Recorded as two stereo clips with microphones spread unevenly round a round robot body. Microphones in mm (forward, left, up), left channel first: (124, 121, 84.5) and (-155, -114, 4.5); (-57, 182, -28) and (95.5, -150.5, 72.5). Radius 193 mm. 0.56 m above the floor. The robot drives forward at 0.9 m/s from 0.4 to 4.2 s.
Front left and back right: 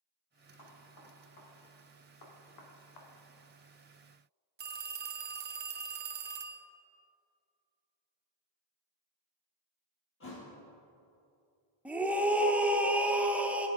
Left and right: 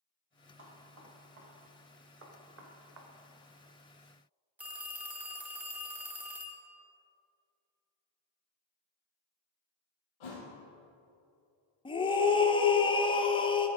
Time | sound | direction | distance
0.6 | knocking | straight ahead | 3.5 m
4.6 | a phone ringing | 170° right | 0.8 m
10.2 | a thud | 100° left | 3.5 m
11.8 | a scream | 155° left | 1.0 m